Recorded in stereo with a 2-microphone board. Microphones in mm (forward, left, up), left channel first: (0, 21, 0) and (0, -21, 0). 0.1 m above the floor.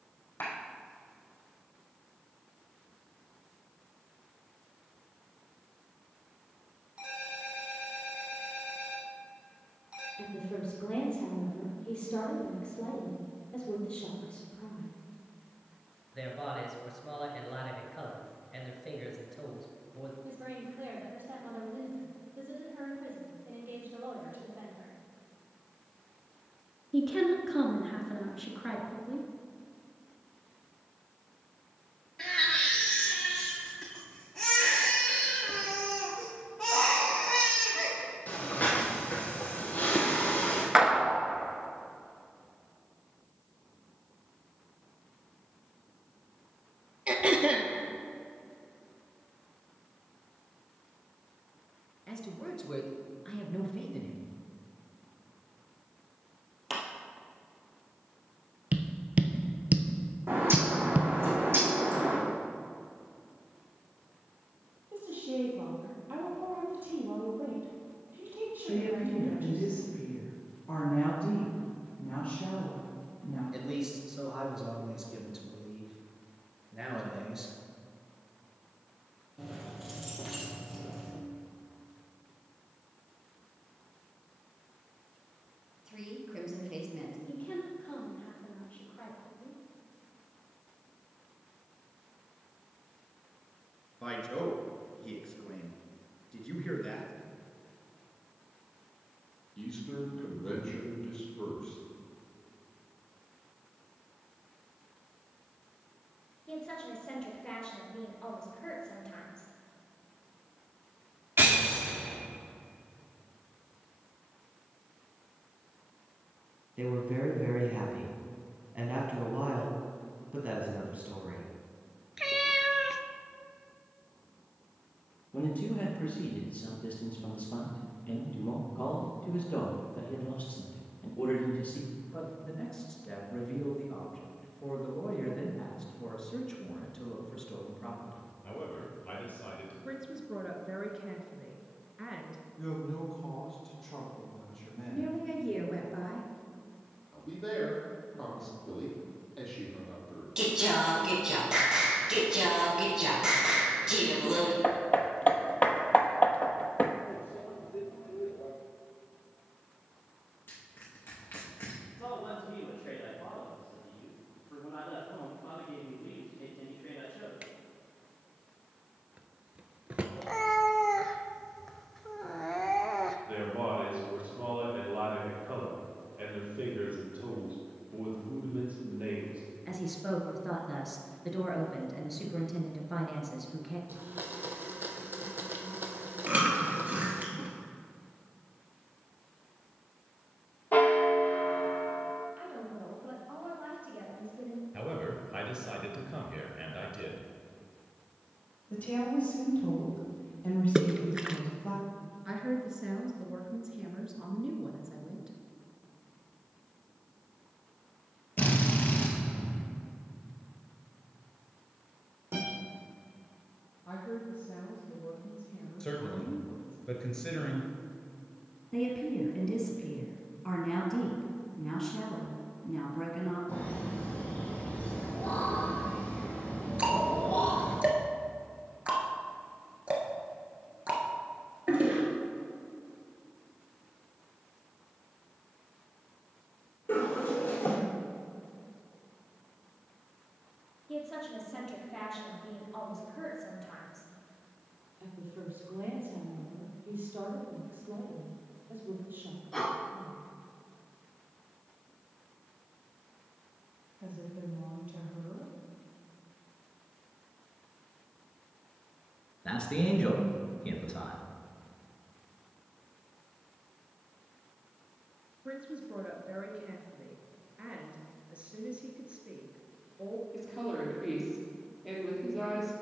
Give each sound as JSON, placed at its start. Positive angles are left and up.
{"t": 0.4, "sound": "a clap", "side_deg": 60, "distance_m": 2.5}
{"t": 7.0, "sound": "a ringtone", "side_deg": -25, "distance_m": 3.5}
{"t": 10.2, "sound": "a woman speaking", "side_deg": 35, "distance_m": 1.7}
{"t": 16.1, "sound": "a man speaking", "side_deg": 5, "distance_m": 1.6}
{"t": 20.2, "sound": "a woman speaking", "side_deg": -65, "distance_m": 2.5}
{"t": 26.9, "sound": "a woman speaking", "side_deg": 0, "distance_m": 1.1}
{"t": 32.2, "sound": "a baby crying", "side_deg": 20, "distance_m": 2.5}
{"t": 38.3, "sound": "breathing", "side_deg": 50, "distance_m": 2.0}
{"t": 40.8, "sound": "a clap", "side_deg": -20, "distance_m": 0.9}
{"t": 47.1, "sound": "throat clearing", "side_deg": -35, "distance_m": 0.9}
{"t": 52.1, "sound": "a man speaking", "side_deg": 20, "distance_m": 1.4}
{"t": 56.7, "sound": "a clap", "side_deg": 0, "distance_m": 2.0}
{"t": 58.7, "sound": "tapping", "side_deg": -40, "distance_m": 0.7}
{"t": 60.3, "sound": "a bird", "side_deg": -75, "distance_m": 3.0}
{"t": 64.9, "sound": "a woman speaking", "side_deg": -60, "distance_m": 3.0}
{"t": 68.7, "sound": "a woman speaking", "side_deg": 35, "distance_m": 3.0}
{"t": 73.5, "sound": "a man speaking", "side_deg": -10, "distance_m": 2.0}
{"t": 79.4, "sound": "keys jangling", "side_deg": -5, "distance_m": 2.0}
{"t": 85.8, "sound": "a woman speaking", "side_deg": -15, "distance_m": 2.0}
{"t": 87.3, "sound": "a woman speaking", "side_deg": 40, "distance_m": 2.5}
{"t": 94.0, "sound": "a man speaking", "side_deg": 20, "distance_m": 1.4}
{"t": 99.6, "sound": "a man speaking", "side_deg": 20, "distance_m": 2.5}
{"t": 106.5, "sound": "a woman speaking", "side_deg": 30, "distance_m": 1.6}
{"t": 111.4, "sound": "breaking glass", "side_deg": -80, "distance_m": 3.0}
{"t": 116.8, "sound": "a man speaking", "side_deg": -45, "distance_m": 2.0}
{"t": 122.2, "sound": "a cat meowing", "side_deg": -10, "distance_m": 0.5}
{"t": 125.3, "sound": "a man speaking", "side_deg": 50, "distance_m": 2.0}
{"t": 132.1, "sound": "a man speaking", "side_deg": 20, "distance_m": 1.8}
{"t": 138.4, "sound": "a man speaking", "side_deg": 45, "distance_m": 2.0}
{"t": 139.8, "sound": "a man speaking", "side_deg": -15, "distance_m": 1.1}
{"t": 142.6, "sound": "a man speaking", "side_deg": 10, "distance_m": 2.5}
{"t": 144.9, "sound": "a woman speaking", "side_deg": 10, "distance_m": 1.3}
{"t": 147.1, "sound": "a man speaking", "side_deg": 10, "distance_m": 3.0}
{"t": 150.4, "sound": "singing", "side_deg": -20, "distance_m": 3.0}
{"t": 154.6, "sound": "hammering", "side_deg": 35, "distance_m": 0.7}
{"t": 157.1, "sound": "a microwave", "side_deg": 75, "distance_m": 3.5}
{"t": 160.5, "sound": "crushing", "side_deg": 75, "distance_m": 2.5}
{"t": 161.9, "sound": "a man speaking", "side_deg": 55, "distance_m": 3.0}
{"t": 167.4, "sound": "a drawer", "side_deg": -35, "distance_m": 0.6}
{"t": 170.2, "sound": "a cat meowing", "side_deg": 10, "distance_m": 0.7}
{"t": 173.3, "sound": "a man speaking", "side_deg": -45, "distance_m": 3.0}
{"t": 179.7, "sound": "a woman speaking", "side_deg": 0, "distance_m": 1.4}
{"t": 183.9, "sound": "a blender", "side_deg": -60, "distance_m": 0.8}
{"t": 186.3, "sound": "chewing", "side_deg": -40, "distance_m": 1.9}
{"t": 190.7, "sound": "a bell", "side_deg": 50, "distance_m": 0.7}
{"t": 192.4, "sound": "a woman speaking", "side_deg": -50, "distance_m": 2.5}
{"t": 194.7, "sound": "a man speaking", "side_deg": -25, "distance_m": 1.6}
{"t": 198.7, "sound": "a woman speaking", "side_deg": 50, "distance_m": 3.5}
{"t": 200.8, "sound": "a splash", "side_deg": -20, "distance_m": 0.5}
{"t": 202.2, "sound": "a woman speaking", "side_deg": -20, "distance_m": 1.3}
{"t": 208.4, "sound": "a drill", "side_deg": 55, "distance_m": 1.3}
{"t": 212.3, "sound": "a guitar", "side_deg": -75, "distance_m": 3.5}
{"t": 213.8, "sound": "a woman speaking", "side_deg": 55, "distance_m": 2.5}
{"t": 215.8, "sound": "a man speaking", "side_deg": 15, "distance_m": 1.6}
{"t": 218.7, "sound": "a woman speaking", "side_deg": 10, "distance_m": 1.7}
{"t": 223.5, "sound": "laughter", "side_deg": 55, "distance_m": 3.5}
{"t": 226.8, "sound": "ticking", "side_deg": -30, "distance_m": 1.4}
{"t": 231.7, "sound": "a toilet flushing", "side_deg": -45, "distance_m": 1.9}
{"t": 236.9, "sound": "a bird", "side_deg": 65, "distance_m": 2.5}
{"t": 240.9, "sound": "a woman speaking", "side_deg": 10, "distance_m": 3.0}
{"t": 245.0, "sound": "a woman speaking", "side_deg": -65, "distance_m": 2.5}
{"t": 249.5, "sound": "breathing", "side_deg": 10, "distance_m": 1.5}
{"t": 254.0, "sound": "a woman speaking", "side_deg": -40, "distance_m": 2.5}
{"t": 259.4, "sound": "a man speaking", "side_deg": 30, "distance_m": 1.2}
{"t": 265.4, "sound": "a man speaking", "side_deg": -35, "distance_m": 1.3}
{"t": 270.3, "sound": "a woman speaking", "side_deg": 0, "distance_m": 3.0}